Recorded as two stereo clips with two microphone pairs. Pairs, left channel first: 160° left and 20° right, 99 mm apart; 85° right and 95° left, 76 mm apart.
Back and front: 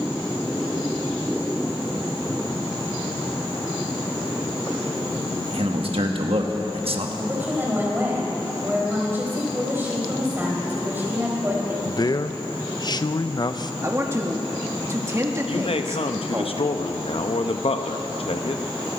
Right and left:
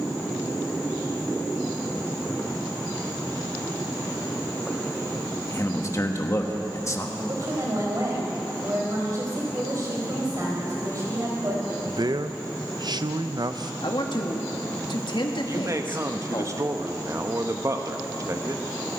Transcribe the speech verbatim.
Animals turned to look and saw. Which of them went away? Where one gypsy pulled a sheep from his sack to which he had put it. There, sure enough. I want to, to tend to things. You may come to the storeroom now, or the butler, tend it.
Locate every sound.
5.5 s a man speaking: 35° right, 1.3 m
7.2 s a woman speaking: 50° left, 4 m
11.8 s a man speaking: 120° left, 0.6 m
13.8 s a man speaking: 80° right, 1.5 m
15.5 s a man speaking: 145° left, 0.9 m